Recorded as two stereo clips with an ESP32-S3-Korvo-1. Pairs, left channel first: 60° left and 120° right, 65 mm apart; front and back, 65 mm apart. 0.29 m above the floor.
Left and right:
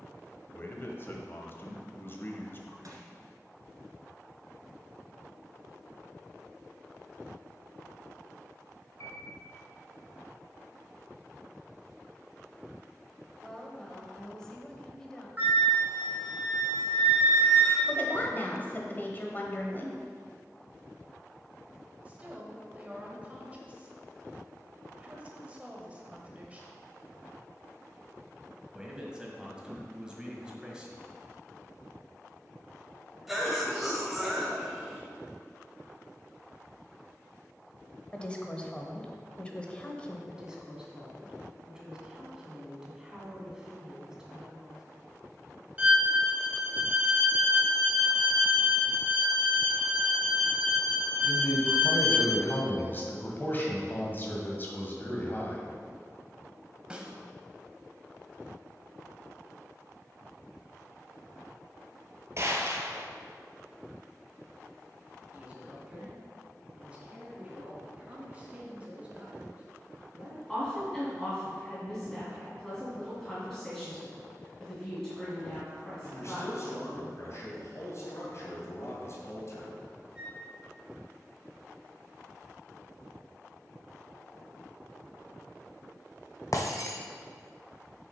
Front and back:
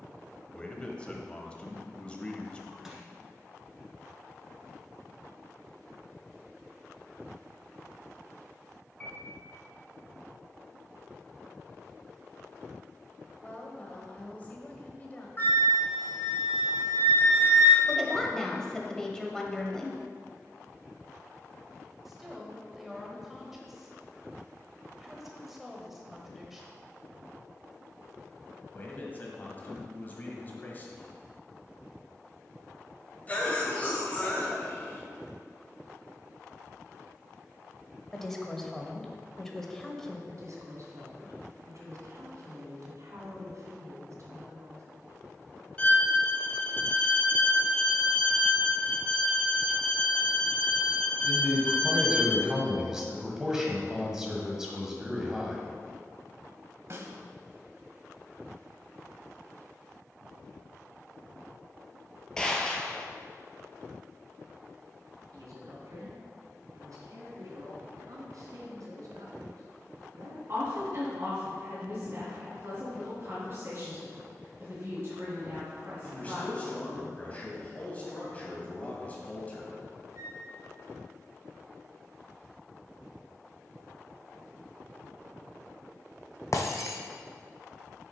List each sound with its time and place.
0.5 s a man speaking: 60° left, 1.0 m
2.8 s crushing: 100° right, 1.8 m
9.0 s a piano: 70° left, 2.5 m
13.4 s a woman speaking: straight ahead, 1.3 m
15.4 s a flute: 55° right, 2.5 m
17.9 s a woman speaking: 75° left, 1.2 m
22.1 s a woman speaking: 95° right, 1.2 m
28.7 s a man speaking: 45° right, 1.5 m
33.3 s a cough: 35° right, 1.2 m
38.1 s a woman speaking: 70° left, 0.9 m
40.3 s a woman speaking: 165° left, 1.9 m
45.8 s a violin: 60° right, 0.8 m
51.2 s a man speaking: 105° left, 1.7 m
56.9 s a snare drum: 170° left, 0.9 m
62.4 s a gunshot: 75° right, 1.1 m
65.3 s a man speaking: 175° left, 2.5 m
70.5 s a woman speaking: 145° left, 2.5 m
76.0 s a man speaking: 60° left, 2.5 m
80.2 s a flute: 165° left, 2.5 m
86.5 s breaking glass: 35° left, 1.0 m